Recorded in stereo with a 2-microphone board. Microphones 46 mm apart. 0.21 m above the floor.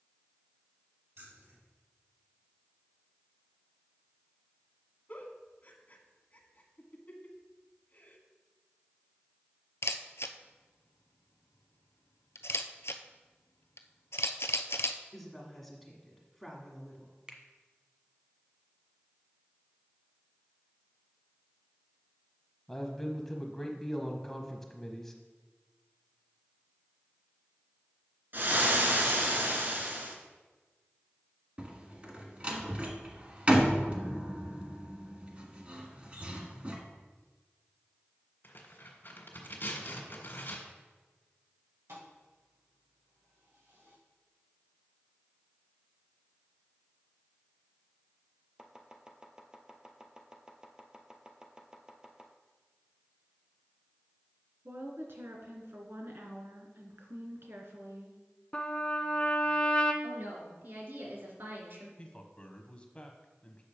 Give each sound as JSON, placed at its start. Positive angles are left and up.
{"t": 1.2, "sound": "keys jangling", "side_deg": -65, "distance_m": 3.5}
{"t": 5.1, "sound": "a giggle", "side_deg": 40, "distance_m": 1.5}
{"t": 9.8, "sound": "a camera shutter", "side_deg": 90, "distance_m": 0.7}
{"t": 15.1, "sound": "a woman speaking", "side_deg": 0, "distance_m": 1.4}
{"t": 17.3, "sound": "a finger snap", "side_deg": -20, "distance_m": 1.2}
{"t": 22.7, "sound": "a man speaking", "side_deg": 10, "distance_m": 1.0}
{"t": 28.3, "sound": "frying", "side_deg": -50, "distance_m": 1.6}
{"t": 31.6, "sound": "a door slam", "side_deg": -30, "distance_m": 1.5}
{"t": 38.4, "sound": "tearing paper", "side_deg": 50, "distance_m": 1.8}
{"t": 41.9, "sound": "a thud", "side_deg": -85, "distance_m": 4.5}
{"t": 48.6, "sound": "chopping", "side_deg": -20, "distance_m": 0.9}
{"t": 54.6, "sound": "a woman speaking", "side_deg": -65, "distance_m": 2.0}
{"t": 58.5, "sound": "a trumpet", "side_deg": 25, "distance_m": 0.8}
{"t": 60.0, "sound": "a woman speaking", "side_deg": -55, "distance_m": 3.0}
{"t": 62.0, "sound": "a man speaking", "side_deg": 25, "distance_m": 1.1}